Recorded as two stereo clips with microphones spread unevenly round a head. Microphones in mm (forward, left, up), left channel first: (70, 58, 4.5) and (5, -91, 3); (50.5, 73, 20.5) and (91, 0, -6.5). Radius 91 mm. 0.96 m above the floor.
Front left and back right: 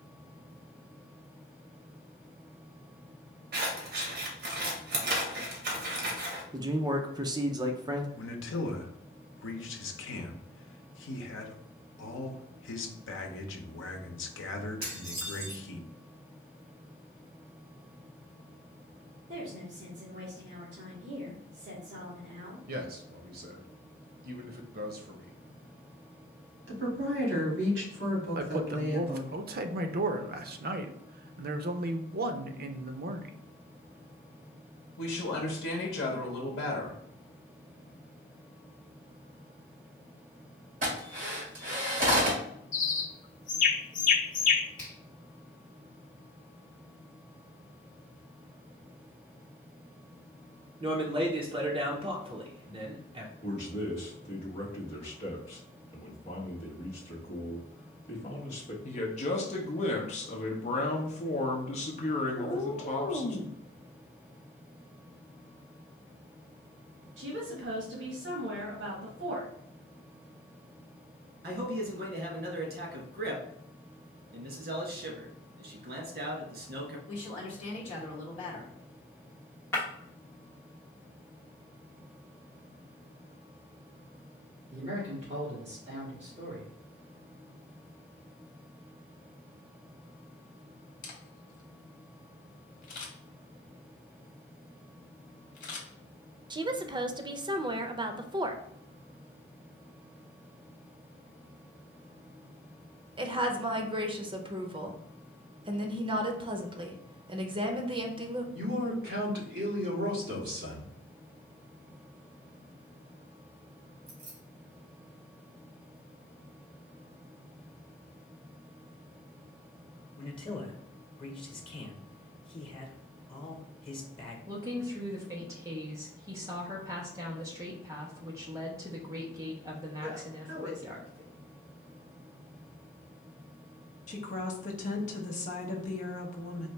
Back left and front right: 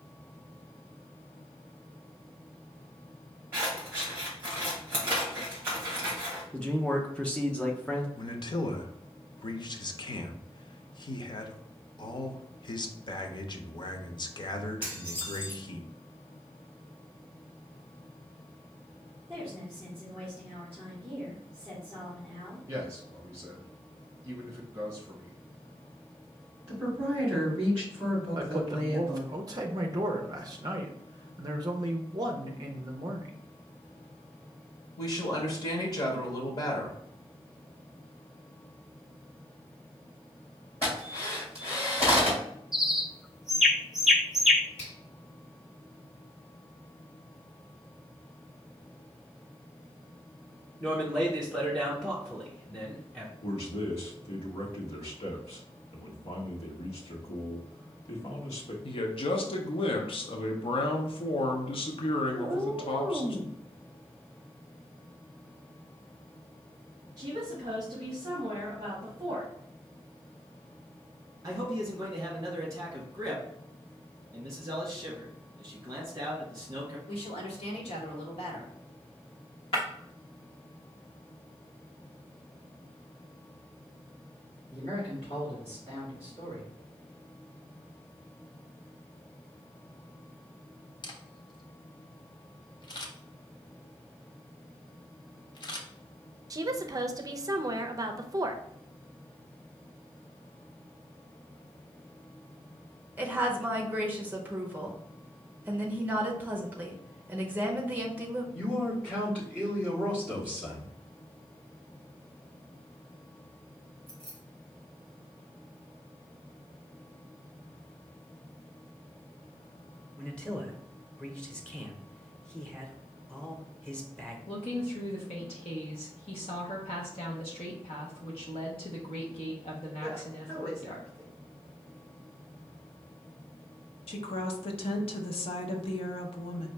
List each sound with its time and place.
3.5 s scissors: 115° right, 1.1 m
6.5 s a man speaking: 135° right, 0.5 m
8.2 s a man speaking: 80° left, 0.8 m
14.8 s dishes clattering: 160° right, 2 m
19.3 s a woman speaking: 155° right, 1.8 m
22.7 s a man speaking: 105° right, 0.9 m
26.7 s a woman speaking: 130° right, 2 m
28.4 s a man speaking: 90° right, 0.6 m
35.0 s a woman speaking: 90° left, 1.1 m
40.8 s a drill: 165° right, 1.8 m
42.7 s a bird: 35° left, 0.6 m
44.8 s a finger snap: 150° left, 1.3 m
50.8 s a man speaking: 130° right, 0.8 m
53.4 s a man speaking: 125° left, 1.2 m
58.8 s a man speaking: 105° left, 0.8 m
62.4 s a cat meowing: 5° left, 0.8 m
67.2 s a woman speaking: 115° right, 1.2 m
71.4 s a man speaking: 105° right, 1.4 m
77.1 s a woman speaking: 130° left, 1.5 m
79.7 s breaking glass: 145° left, 1.0 m
84.7 s a man speaking: 170° right, 2.0 m
91.0 s a camera shutter: 85° left, 1.0 m
96.5 s a woman speaking: 55° right, 0.5 m
103.2 s a woman speaking: 75° right, 0.6 m
108.5 s a man speaking: 155° right, 1.5 m
114.1 s keys jangling: 120° right, 2 m
120.2 s a man speaking: 25° left, 1.0 m
124.5 s a woman speaking: 170° left, 0.9 m
130.0 s a woman speaking: 130° right, 2.5 m
134.1 s a woman speaking: 110° left, 0.8 m